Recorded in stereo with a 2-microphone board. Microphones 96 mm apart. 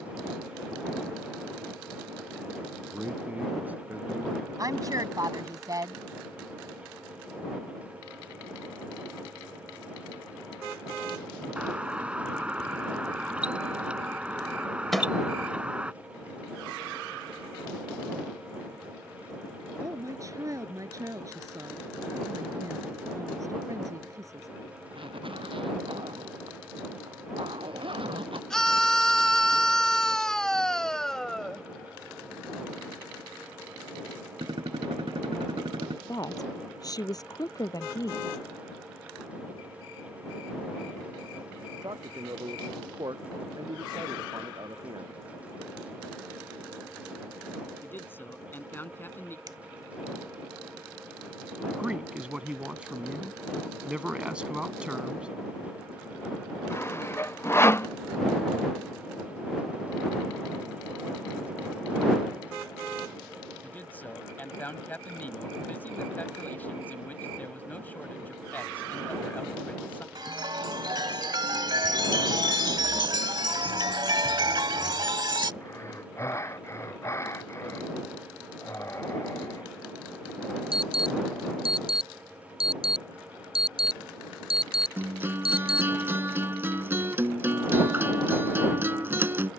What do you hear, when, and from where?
2.8 s a man speaking: 15° right (ahead or behind)
4.6 s a woman speaking: 35° right (ahead or behind)
11.6 s a doorbell: 15° right (ahead or behind)
14.9 s a microwave: centre (ahead or behind)
19.8 s a woman speaking: 35° right (ahead or behind)
24.9 s a zipper: 65° right (ahead or behind)
28.5 s a scream: 5° left (ahead or behind)
34.4 s a gunshot: 65° right (ahead or behind)
36.1 s a woman speaking: 40° left (ahead or behind)
41.7 s a man speaking: 50° right (ahead or behind)
47.8 s a man speaking: 20° left (ahead or behind)
49.5 s a finger snap: 45° right (ahead or behind)
51.7 s a man speaking: 10° right (ahead or behind)
56.7 s sawing: 30° left (ahead or behind)
63.6 s a man speaking: 20° left (ahead or behind)
70.2 s a chime: 50° right (ahead or behind)
75.6 s breathing: 30° left (ahead or behind)
80.7 s an alarm: 75° right (ahead or behind)
85.0 s a guitar: 25° right (ahead or behind)